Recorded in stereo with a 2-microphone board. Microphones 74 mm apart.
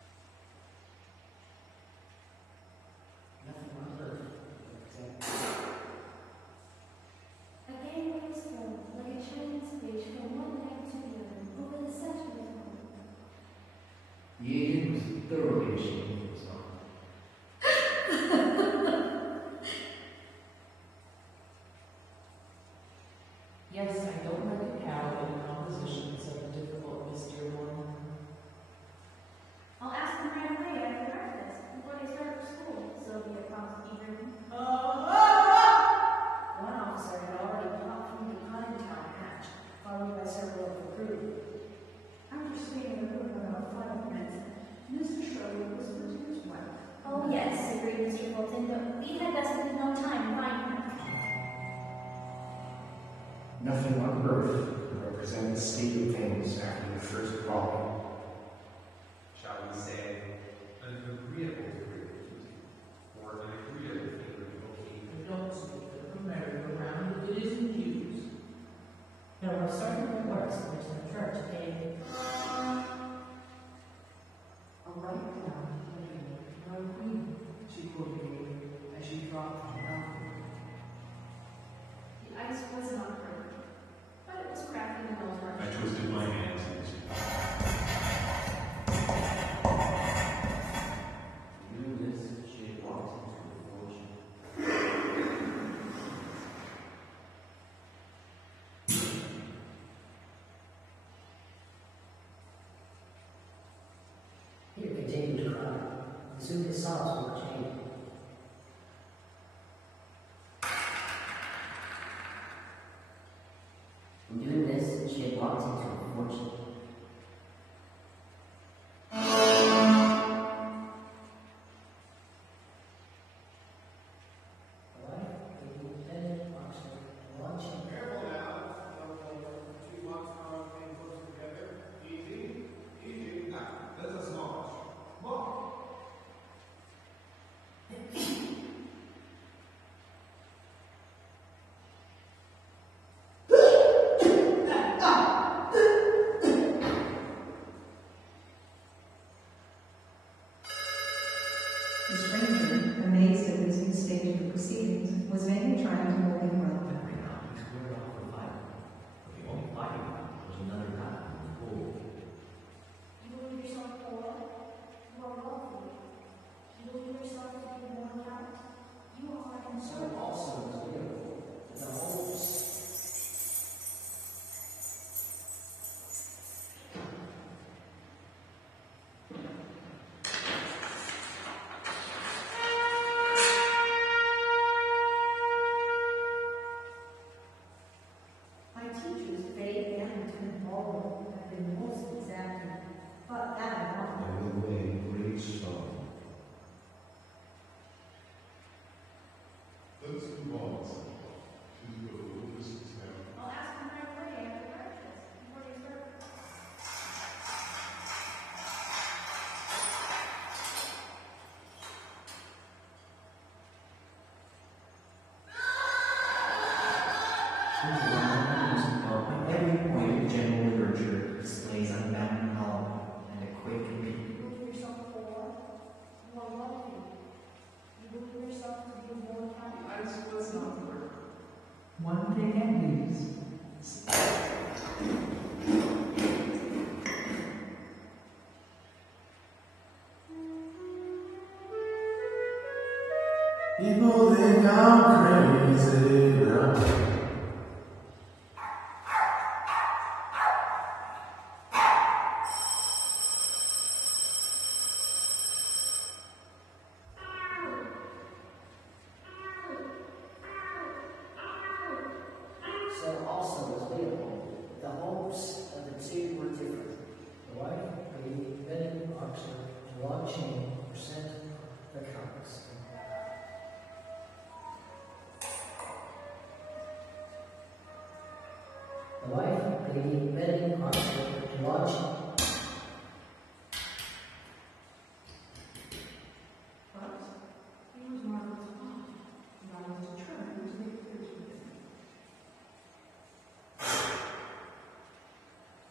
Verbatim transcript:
Yes, I don't like how in composition so difficult, Mister One. I'll ask them right away after breakfast before they start for school, Sylvia promised eagerly. Oh, oh! One officer had already popped from the Cottontown hatch, followed by several of the crew. After staying in the room for about five minutes, Mister Shirley whispered to his wife. Oh yes, agreed Mister Fulton, but we had vested no time in finding her. Nothing on earth could represent the state of things after the first volley. Shall we say, an agreeable period, or an agreeable period of occasion? Don't speak of the merry-go-round if it isn't used. There were certainly worse in which the church gave a right down to the queen, she quoted as she dropped on the balcony. The ice wasn't on her. But it was cracking in those marks. I twisted my hands into you this she had walked into a fortune. Peter continued to cry. Soon his sobs were changed. In doing this, she had walked into a fortune. The stranger, amazed at this new stage of the proceedings, was vainly trying to hold him well. Every now he squared off the fight, but the only fighting was another night in the pool. You believe yourself poor? You are wealthy. You believe yourself to be more account? You are concerned. So also is beautiful. The whole at every point of general literature displays unbounded knowledge and a quick and You believe yourself poor? You are wealthy. You believe yourself to be more account? I suppose not the word. One thing and use. People think I'm crazy now. So also was Leopold. The hopes of the two were different. The wife, Lady Betty Oxford, and Lon Chaney were sent to the comics. The wife, Lady Betty Oxford, and Lon Chaney. But he was Margaret's father, and I was determined to make peace with him.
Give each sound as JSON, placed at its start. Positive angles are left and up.
{"t": 3.4, "sound": "a man speaking", "side_deg": -35, "distance_m": 1.5}
{"t": 5.2, "sound": "cutlery clinking", "side_deg": 10, "distance_m": 1.3}
{"t": 7.7, "sound": "a woman speaking", "side_deg": -35, "distance_m": 1.2}
{"t": 14.4, "sound": "a man speaking", "side_deg": -10, "distance_m": 1.9}
{"t": 17.6, "sound": "a giggle", "side_deg": 55, "distance_m": 0.5}
{"t": 23.7, "sound": "a woman speaking", "side_deg": -25, "distance_m": 1.3}
{"t": 29.8, "sound": "a woman speaking", "side_deg": -25, "distance_m": 1.8}
{"t": 34.5, "sound": "a scream", "side_deg": -30, "distance_m": 1.0}
{"t": 36.5, "sound": "a woman speaking", "side_deg": 0, "distance_m": 0.9}
{"t": 42.3, "sound": "a woman speaking", "side_deg": -35, "distance_m": 1.9}
{"t": 47.0, "sound": "a woman speaking", "side_deg": 30, "distance_m": 1.0}
{"t": 50.9, "sound": "a microwave", "side_deg": 35, "distance_m": 1.5}
{"t": 53.6, "sound": "a man speaking", "side_deg": -40, "distance_m": 1.2}
{"t": 59.4, "sound": "a man speaking", "side_deg": 20, "distance_m": 1.2}
{"t": 65.1, "sound": "a woman speaking", "side_deg": -35, "distance_m": 1.6}
{"t": 69.4, "sound": "a man speaking", "side_deg": 15, "distance_m": 1.2}
{"t": 72.0, "sound": "a blender", "side_deg": 65, "distance_m": 2.0}
{"t": 74.8, "sound": "a woman speaking", "side_deg": -45, "distance_m": 1.9}
{"t": 79.6, "sound": "a microwave", "side_deg": 35, "distance_m": 0.8}
{"t": 82.2, "sound": "a woman speaking", "side_deg": -5, "distance_m": 1.6}
{"t": 85.6, "sound": "a man speaking", "side_deg": -30, "distance_m": 1.3}
{"t": 87.0, "sound": "writing", "side_deg": -15, "distance_m": 0.6}
{"t": 91.5, "sound": "a man speaking", "side_deg": 15, "distance_m": 1.3}
{"t": 94.4, "sound": "a cough", "side_deg": -35, "distance_m": 1.2}
{"t": 98.9, "sound": "a clunk", "side_deg": 40, "distance_m": 1.4}
{"t": 104.8, "sound": "a man speaking", "side_deg": -30, "distance_m": 1.6}
{"t": 110.6, "sound": "a rattle", "side_deg": 5, "distance_m": 0.6}
{"t": 114.3, "sound": "a man speaking", "side_deg": 25, "distance_m": 1.1}
{"t": 119.1, "sound": "a blender", "side_deg": 25, "distance_m": 0.7}
{"t": 124.9, "sound": "a man speaking", "side_deg": -30, "distance_m": 1.5}
{"t": 127.9, "sound": "a man speaking", "side_deg": 5, "distance_m": 1.3}
{"t": 133.5, "sound": "a man speaking", "side_deg": -45, "distance_m": 1.7}
{"t": 137.9, "sound": "a sneeze", "side_deg": -20, "distance_m": 1.6}
{"t": 143.5, "sound": "a shout", "side_deg": -50, "distance_m": 1.6}
{"t": 146.8, "sound": "a drawer", "side_deg": 20, "distance_m": 1.7}
{"t": 150.6, "sound": "a ringtone", "side_deg": -25, "distance_m": 1.3}
{"t": 152.1, "sound": "a woman speaking", "side_deg": 25, "distance_m": 1.7}
{"t": 156.8, "sound": "a man speaking", "side_deg": -15, "distance_m": 0.9}
{"t": 163.2, "sound": "a woman speaking", "side_deg": -25, "distance_m": 1.5}
{"t": 169.8, "sound": "a man speaking", "side_deg": -35, "distance_m": 1.3}
{"t": 171.8, "sound": "keys jangling", "side_deg": -50, "distance_m": 1.7}
{"t": 176.8, "sound": "a drawer", "side_deg": -5, "distance_m": 1.6}
{"t": 180.2, "sound": "tearing paper", "side_deg": 35, "distance_m": 0.5}
{"t": 182.5, "sound": "a trumpet", "side_deg": 0, "distance_m": 0.9}
{"t": 188.8, "sound": "a woman speaking", "side_deg": -30, "distance_m": 1.9}
{"t": 194.1, "sound": "a man speaking", "side_deg": 20, "distance_m": 1.0}
{"t": 200.0, "sound": "a man speaking", "side_deg": 10, "distance_m": 2.0}
{"t": 203.4, "sound": "a woman speaking", "side_deg": -30, "distance_m": 1.1}
{"t": 206.2, "sound": "a dropped coin", "side_deg": -45, "distance_m": 1.1}
{"t": 209.7, "sound": "crushing", "side_deg": 0, "distance_m": 1.4}
{"t": 215.5, "sound": "crying", "side_deg": -10, "distance_m": 1.4}
{"t": 217.8, "sound": "a man speaking", "side_deg": -25, "distance_m": 1.1}
{"t": 219.3, "sound": "a man speaking", "side_deg": -50, "distance_m": 1.4}
{"t": 224.2, "sound": "a woman speaking", "side_deg": -20, "distance_m": 1.1}
{"t": 229.7, "sound": "a woman speaking", "side_deg": 0, "distance_m": 1.3}
{"t": 232.0, "sound": "a woman speaking", "side_deg": 15, "distance_m": 1.0}
{"t": 234.1, "sound": "chewing", "side_deg": -5, "distance_m": 0.8}
{"t": 240.3, "sound": "a flute", "side_deg": 15, "distance_m": 0.6}
{"t": 243.8, "sound": "singing", "side_deg": -60, "distance_m": 1.4}
{"t": 246.8, "sound": "a gunshot", "side_deg": -30, "distance_m": 1.3}
{"t": 248.6, "sound": "a dog barking", "side_deg": -15, "distance_m": 0.7}
{"t": 252.4, "sound": "a bell", "side_deg": -60, "distance_m": 1.6}
{"t": 257.0, "sound": "a cat meowing", "side_deg": -70, "distance_m": 1.7}
{"t": 262.9, "sound": "a man speaking", "side_deg": 15, "distance_m": 1.3}
{"t": 267.5, "sound": "a man speaking", "side_deg": -30, "distance_m": 1.3}
{"t": 272.9, "sound": "a dropped coin", "side_deg": 40, "distance_m": 0.8}
{"t": 279.2, "sound": "a man speaking", "side_deg": -35, "distance_m": 1.9}
{"t": 280.9, "sound": "a camera shutter", "side_deg": -55, "distance_m": 1.3}
{"t": 286.9, "sound": "a woman speaking", "side_deg": -30, "distance_m": 1.2}
{"t": 293.8, "sound": "breathing", "side_deg": -40, "distance_m": 1.0}